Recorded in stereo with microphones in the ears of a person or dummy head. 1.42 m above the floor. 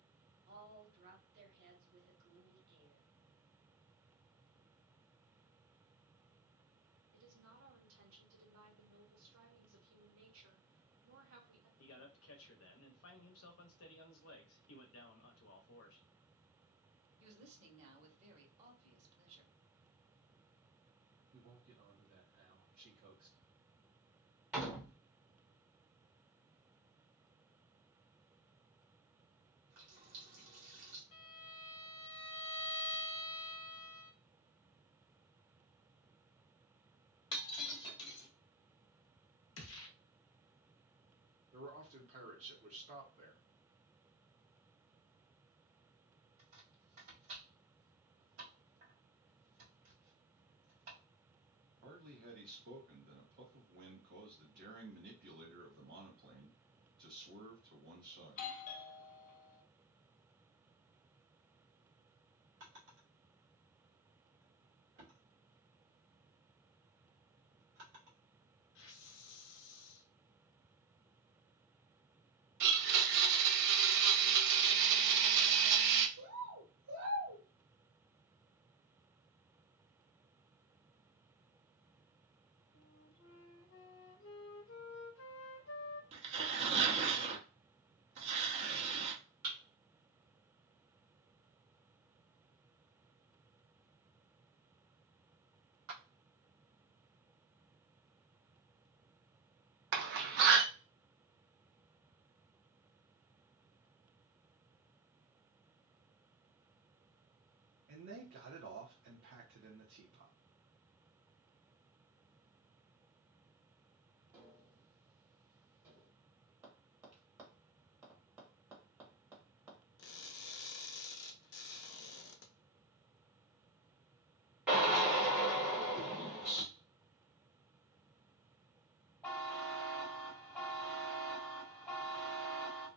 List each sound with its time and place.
0.5 s a woman speaking: 55° right (ahead or behind), 1.4 m
7.1 s a woman speaking: 85° right, 1.3 m
11.8 s a man speaking: 80° left, 0.7 m
17.2 s a woman speaking: 35° right (ahead or behind), 1.1 m
21.3 s a man speaking: 45° right (ahead or behind), 1.0 m
24.5 s a door slam: 5° right (ahead or behind), 0.9 m
29.7 s a running tap: 70° right (ahead or behind), 1.4 m
31.1 s a violin: 45° left (ahead or behind), 0.6 m
37.3 s breaking glass: 35° left (ahead or behind), 1.0 m
39.6 s a gunshot: 75° left (ahead or behind), 0.6 m
41.5 s a man speaking: 35° right (ahead or behind), 0.8 m
46.4 s chopping: 85° right, 1.5 m
51.8 s a man speaking: 55° right (ahead or behind), 1.1 m
58.2 s a doorbell: 50° left (ahead or behind), 0.6 m
62.6 s a drawer: 50° right (ahead or behind), 1.3 m
68.8 s a hiss: 70° left (ahead or behind), 0.7 m
72.6 s a blender: 65° right (ahead or behind), 0.6 m
76.2 s a bird: 70° right (ahead or behind), 1.3 m
82.7 s a flute: 70° left (ahead or behind), 0.7 m
86.1 s tearing paper: 35° right (ahead or behind), 0.6 m
89.4 s a thud: 50° right (ahead or behind), 1.5 m
95.9 s a clap: 60° right (ahead or behind), 1.0 m
99.9 s a door slam: 65° right (ahead or behind), 0.6 m
107.9 s a man speaking: 60° right (ahead or behind), 0.7 m
114.3 s tapping: 10° right (ahead or behind), 0.9 m
116.6 s tapping: 10° right (ahead or behind), 0.9 m
120.0 s crushing: 65° left (ahead or behind), 0.6 m
124.7 s a drill: 5° right (ahead or behind), 0.9 m
129.2 s a buzzer: 10° left (ahead or behind), 0.9 m